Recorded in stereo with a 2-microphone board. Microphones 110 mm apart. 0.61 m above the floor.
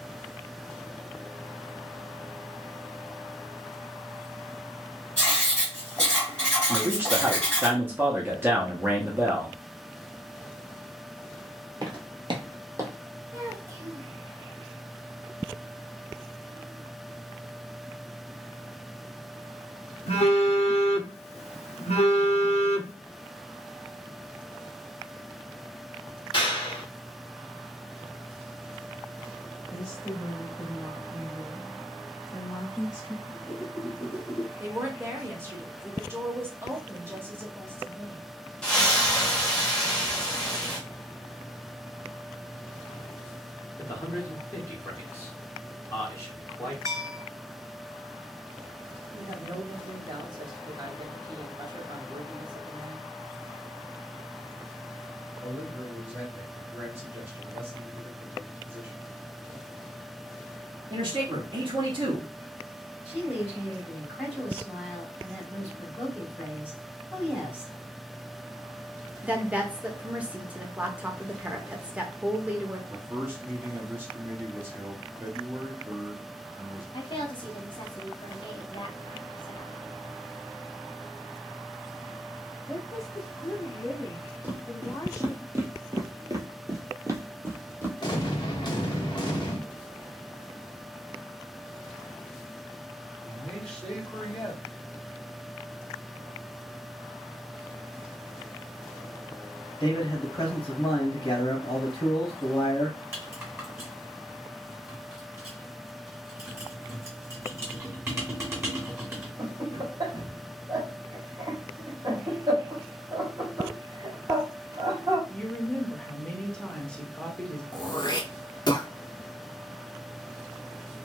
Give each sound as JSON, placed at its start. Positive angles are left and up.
{"t": 5.2, "sound": "writing", "side_deg": 10, "distance_m": 1.9}
{"t": 6.7, "sound": "a man speaking", "side_deg": -20, "distance_m": 0.6}
{"t": 11.8, "sound": "footsteps", "side_deg": -40, "distance_m": 1.0}
{"t": 13.3, "sound": "a child speaking", "side_deg": -30, "distance_m": 1.0}
{"t": 20.1, "sound": "a phone buzzing", "side_deg": 75, "distance_m": 0.5}
{"t": 26.3, "sound": "a clap", "side_deg": 45, "distance_m": 1.2}
{"t": 29.7, "sound": "a woman speaking", "side_deg": 35, "distance_m": 1.9}
{"t": 33.3, "sound": "a whoosh", "side_deg": 20, "distance_m": 1.3}
{"t": 34.6, "sound": "a woman speaking", "side_deg": -20, "distance_m": 0.9}
{"t": 38.6, "sound": "a splash", "side_deg": 10, "distance_m": 1.1}
{"t": 43.8, "sound": "a man speaking", "side_deg": 25, "distance_m": 1.3}
{"t": 46.9, "sound": "a bell", "side_deg": -30, "distance_m": 0.7}
{"t": 49.1, "sound": "a woman speaking", "side_deg": -40, "distance_m": 1.0}
{"t": 55.4, "sound": "a man speaking", "side_deg": -20, "distance_m": 1.5}
{"t": 60.9, "sound": "a man speaking", "side_deg": -45, "distance_m": 0.9}
{"t": 63.0, "sound": "a woman speaking", "side_deg": 15, "distance_m": 1.9}
{"t": 69.2, "sound": "a woman speaking", "side_deg": -15, "distance_m": 0.7}
{"t": 72.9, "sound": "a man speaking", "side_deg": -20, "distance_m": 0.6}
{"t": 76.9, "sound": "a woman speaking", "side_deg": 45, "distance_m": 0.9}
{"t": 82.7, "sound": "a woman speaking", "side_deg": 30, "distance_m": 0.6}
{"t": 84.4, "sound": "footsteps", "side_deg": -15, "distance_m": 1.2}
{"t": 88.0, "sound": "an explosion", "side_deg": 40, "distance_m": 0.7}
{"t": 93.2, "sound": "a man speaking", "side_deg": 5, "distance_m": 1.9}
{"t": 99.8, "sound": "a man speaking", "side_deg": 40, "distance_m": 0.9}
{"t": 103.1, "sound": "a rattle", "side_deg": -20, "distance_m": 1.5}
{"t": 109.4, "sound": "laughter", "side_deg": -35, "distance_m": 0.9}
{"t": 115.3, "sound": "a woman speaking", "side_deg": 10, "distance_m": 0.7}
{"t": 117.7, "sound": "throat clearing", "side_deg": 40, "distance_m": 0.6}